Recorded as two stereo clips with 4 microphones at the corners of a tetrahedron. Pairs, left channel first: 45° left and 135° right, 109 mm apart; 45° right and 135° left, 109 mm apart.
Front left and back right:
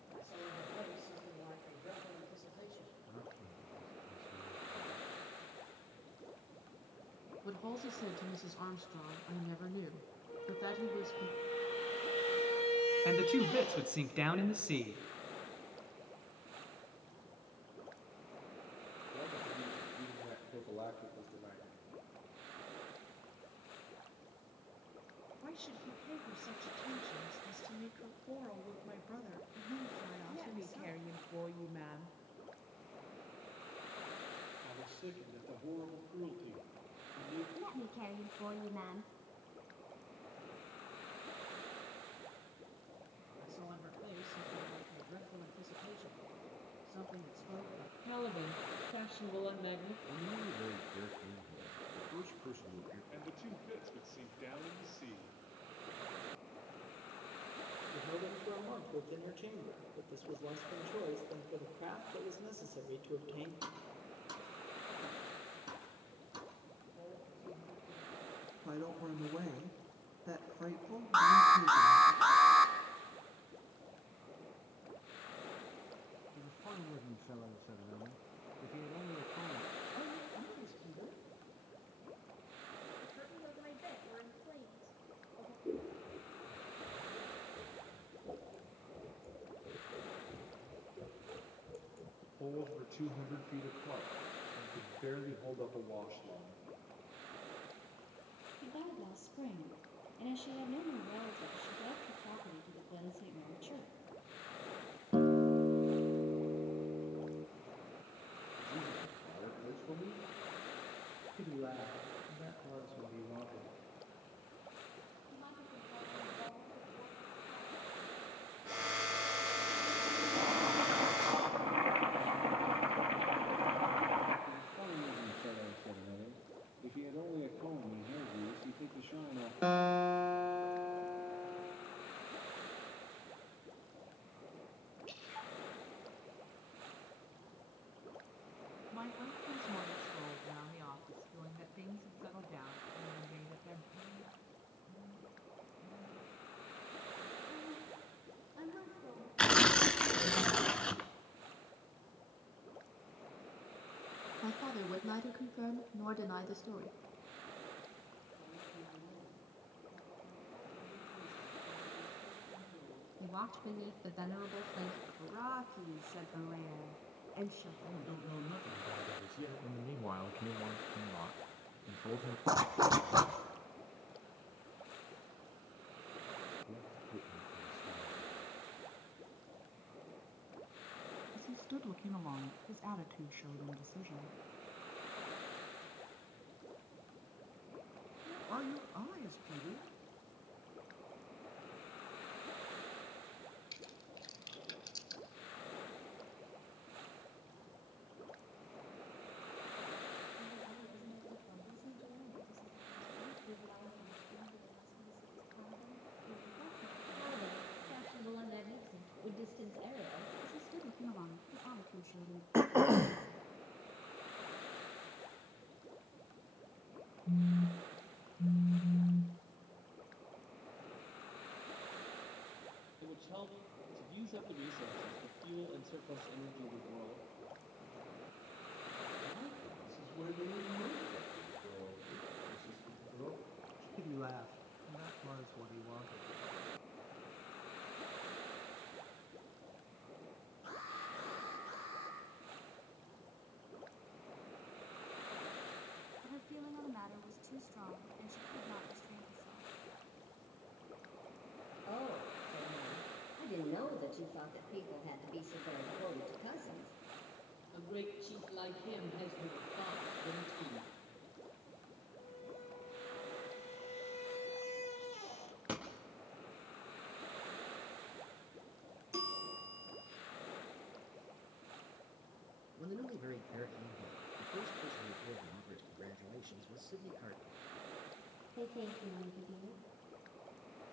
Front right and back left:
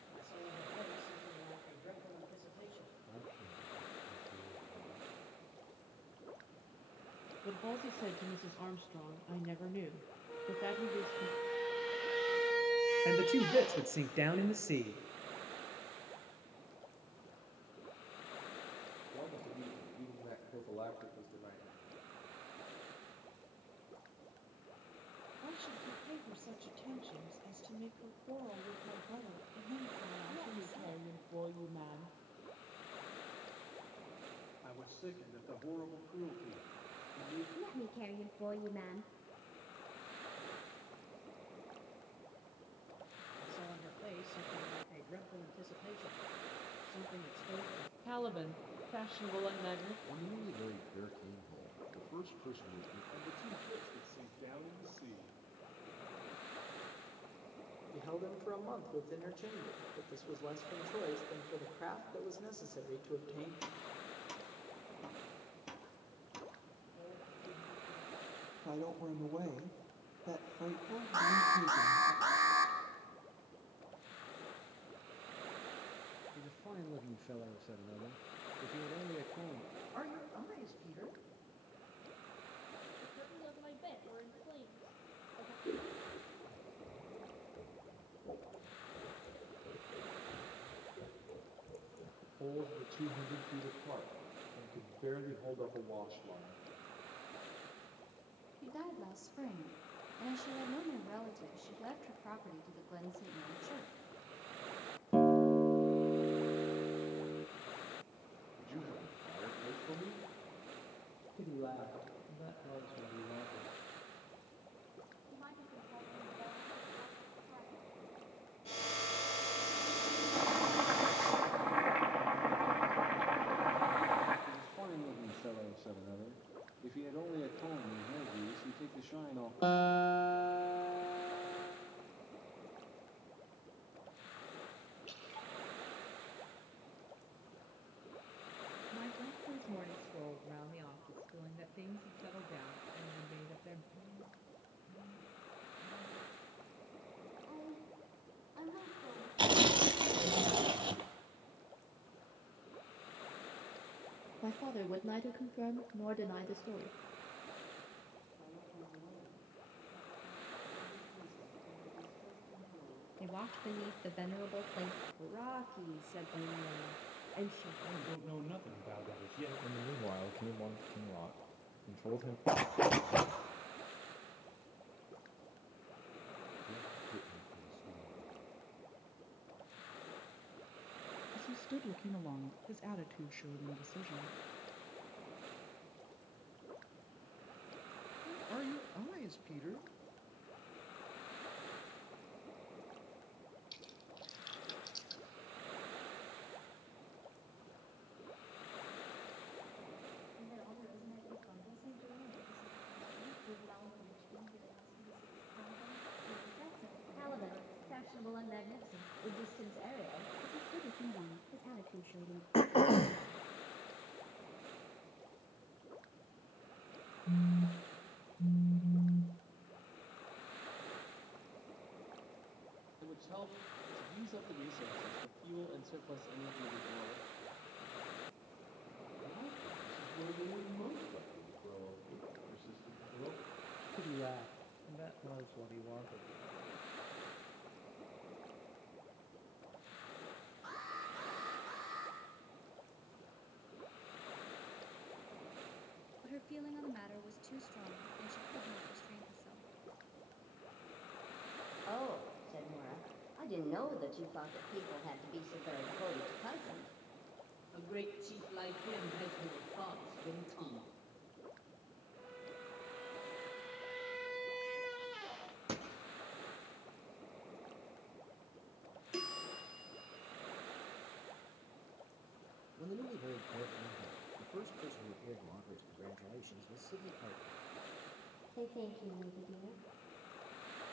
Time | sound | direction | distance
0.1 | a man speaking | 25° right | 7 m
3.1 | a man speaking | 30° left | 2 m
7.4 | a woman speaking | 15° left | 1.8 m
10.3 | a squeak | 45° left | 3 m
13.1 | a man speaking | 160° left | 1.6 m
19.1 | a man speaking | 10° right | 4.5 m
25.4 | a woman speaking | 125° left | 2.5 m
30.3 | a woman speaking | 140° left | 2.5 m
34.6 | a man speaking | 115° right | 3 m
37.5 | a woman speaking | 95° right | 1.4 m
43.4 | a man speaking | 120° right | 1.9 m
48.0 | a woman speaking | 50° left | 2 m
50.1 | a man speaking | 70° right | 2.5 m
53.1 | a man speaking | 130° left | 4 m
57.9 | a man speaking | 125° right | 3 m
63.6 | tapping | 140° right | 1.9 m
66.8 | a man speaking | 40° right | 5.5 m
68.7 | a woman speaking | 170° left | 2.5 m
71.1 | an alarm | 140° left | 1.6 m
76.3 | a man speaking | 55° left | 1.1 m
79.7 | a man speaking | 50° left | 8.5 m
83.0 | a woman speaking | 20° right | 3 m
85.7 | scissors | 40° right | 3 m
92.2 | a man speaking | 105° left | 4 m
98.6 | a woman speaking | 45° left | 3.5 m
105.1 | a guitar | 130° right | 1.7 m
108.6 | a man speaking | 35° left | 6.5 m
111.4 | a man speaking | 55° right | 3.5 m
115.3 | a woman speaking | 75° left | 6 m
118.7 | a drill | 60° right | 8.5 m
120.3 | chopping | 150° right | 3 m
124.5 | a man speaking | 140° right | 3 m
129.6 | a guitar | 60° right | 2.5 m
135.1 | dripping | 35° right | 7 m
138.9 | a woman speaking | 175° left | 1.6 m
143.9 | a phone buzzing | 30° right | 8 m
147.5 | a woman speaking | 175° right | 4 m
149.4 | tearing paper | 125° left | 0.8 m
154.4 | a woman speaking | 5° left | 1.6 m
158.4 | a woman speaking | 15° left | 7.5 m
163.2 | a woman speaking | 115° right | 1.8 m
165.1 | a woman speaking | straight behind | 1.6 m
167.8 | a man speaking | 65° left | 2.5 m
169.6 | a man speaking | 15° right | 1.3 m
172.5 | a zipper | 115° right | 1.2 m
176.7 | a man speaking | 160° left | 2.5 m
181.3 | a woman speaking | 110° right | 1.1 m
188.2 | a man speaking | 155° right | 1.2 m
193.7 | a crack | 5° right | 1.1 m
200.4 | a woman speaking | 55° left | 7.5 m
207.2 | a woman speaking | 110° right | 3 m
210.4 | a woman speaking | 10° left | 1.5 m
212.5 | throat clearing | 70° right | 1.2 m
217.3 | a phone buzzing | 25° right | 1.1 m
223.0 | a man speaking | straight behind | 3.5 m
229.2 | a man speaking | 15° right | 7.5 m
234.0 | a man speaking | 95° right | 1.4 m
240.6 | an alarm | 40° left | 5.5 m
246.2 | a woman speaking | 125° right | 1.1 m
251.9 | a woman speaking | 35° left | 3.5 m
257.7 | a man speaking | 20° left | 5.5 m
262.2 | a squeak | 45° left | 1.2 m
265.7 | a door slam | 150° left | 3 m
269.1 | a bell | 145° right | 1.8 m
272.8 | a man speaking | 175° right | 1.8 m
278.6 | a woman speaking | 90° right | 3.5 m